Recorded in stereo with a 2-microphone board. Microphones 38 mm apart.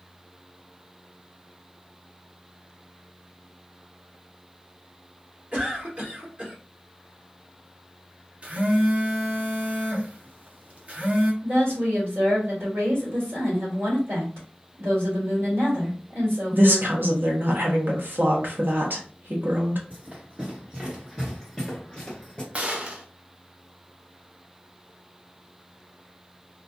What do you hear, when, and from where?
5.5 s a cough: 35° right (ahead or behind), 1.3 m
8.4 s a phone buzzing: 35° right (ahead or behind), 0.7 m
11.4 s a woman speaking: 70° right (ahead or behind), 1.7 m
16.5 s a woman speaking: 55° right (ahead or behind), 0.9 m
19.9 s running footsteps: 35° right (ahead or behind), 1.9 m; by 22.4 s 15° left (ahead or behind), 1.5 m
22.5 s a gunshot: 30° right (ahead or behind), 0.6 m